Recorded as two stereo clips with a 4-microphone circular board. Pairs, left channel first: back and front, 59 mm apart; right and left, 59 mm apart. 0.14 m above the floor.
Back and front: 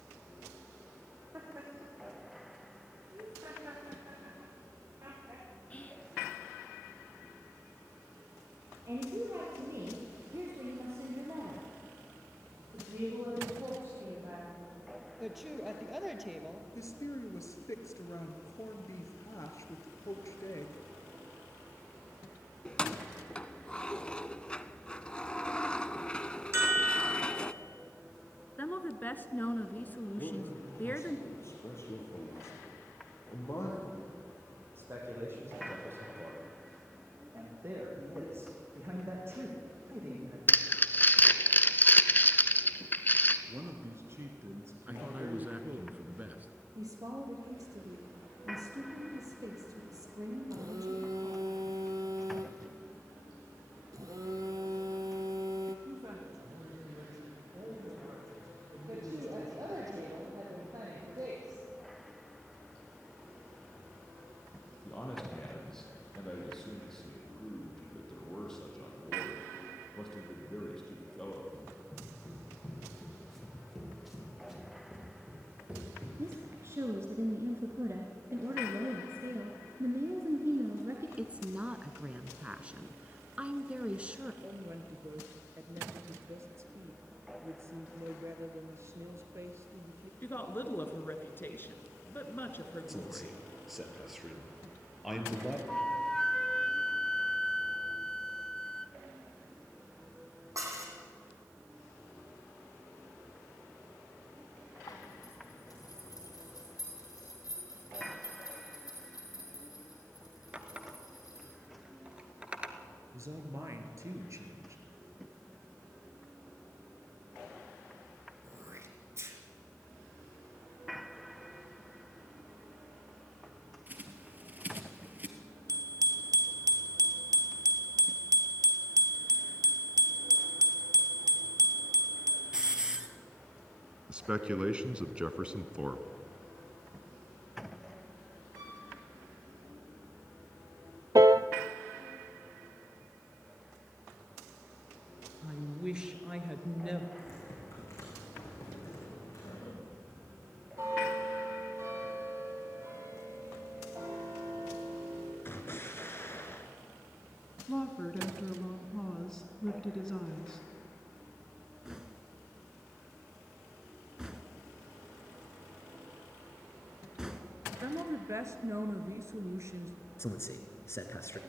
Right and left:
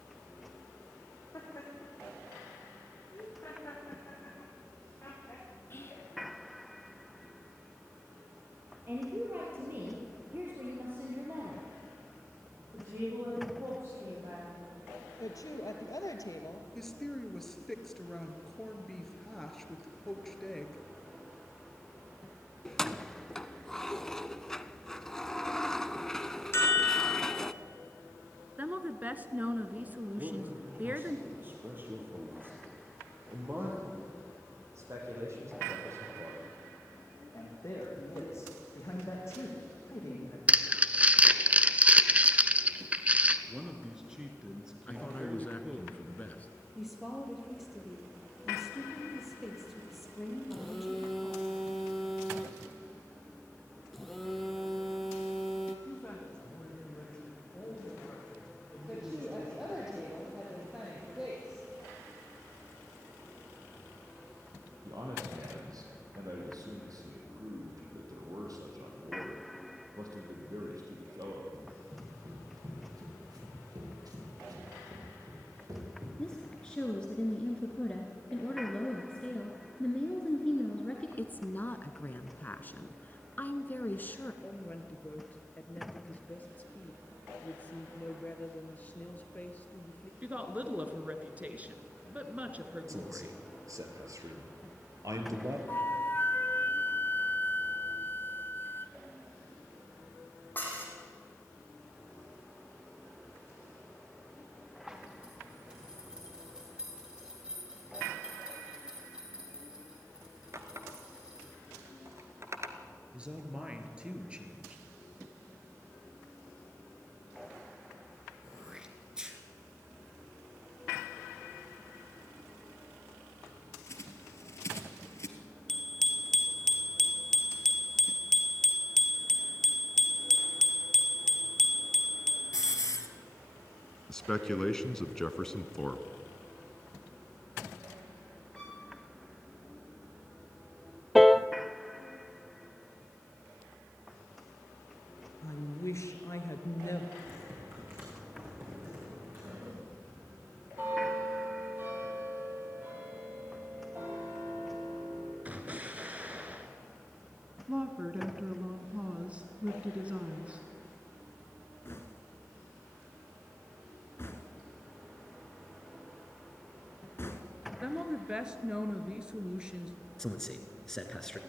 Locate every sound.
1.3 s laughter: 45° right, 9 m; by 5.5 s 30° right, 9.5 m
5.7 s whispering: 120° right, 1.6 m
8.9 s a woman speaking: 40° left, 3.5 m
12.7 s a woman speaking: 45° left, 9 m
15.2 s a woman speaking: 85° right, 3 m
16.8 s a woman speaking: 175° right, 2.5 m
22.6 s keys jangling: 155° right, 0.7 m
26.5 s a chime: 45° right, 2.5 m
28.6 s a woman speaking: 135° left, 1.5 m
30.2 s a man speaking: 140° left, 3.5 m
34.7 s a man speaking: 50° left, 7 m
37.3 s a man speaking: 50° right, 6 m
40.5 s crumpling: 145° left, 1.1 m
43.5 s a man speaking: 15° left, 2 m
44.9 s a man speaking: 45° right, 1.9 m
46.8 s a woman speaking: straight ahead, 4 m
50.5 s a phone buzzing: straight ahead, 2 m
55.9 s a man speaking: 15° right, 7.5 m
58.9 s a woman speaking: 10° left, 5 m
64.8 s a man speaking: 100° left, 4.5 m
71.5 s running footsteps: 105° left, 9 m; by 76.1 s 70° left, 7 m
76.2 s a woman speaking: 20° right, 2 m
81.2 s a woman speaking: 55° right, 1.2 m
84.4 s a woman speaking: 30° right, 2.5 m
90.2 s a woman speaking: 145° left, 2.5 m
92.9 s a man speaking: 85° left, 3.5 m
95.7 s a flute: 110° right, 0.7 m
100.5 s dishes clattering: 30° right, 5.5 m
104.9 s a zipper: 165° left, 4.5 m
110.5 s a running tap: 65° left, 1.6 m
113.1 s a man speaking: 20° left, 3 m
118.4 s throat clearing: 15° left, 2.5 m
123.9 s a bird: 60° right, 2 m
125.7 s a bicycle bell: 5° right, 2 m
132.5 s a hiss: 80° right, 1.7 m
134.1 s a man speaking: 25° right, 1.1 m
138.6 s a violin: 15° right, 8.5 m
141.2 s a piano: straight ahead, 0.7 m
145.4 s a woman speaking: 75° right, 2.5 m
147.2 s typing on a keyboard: 135° left, 9 m
149.8 s a bell: 35° left, 5.5 m
155.4 s an explosion: 145° left, 1.9 m
157.7 s a woman speaking: 115° left, 1.4 m
161.8 s knocking: 75° right, 1.4 m
167.8 s a woman speaking: 15° left, 1.8 m
170.2 s a man speaking: 170° right, 2 m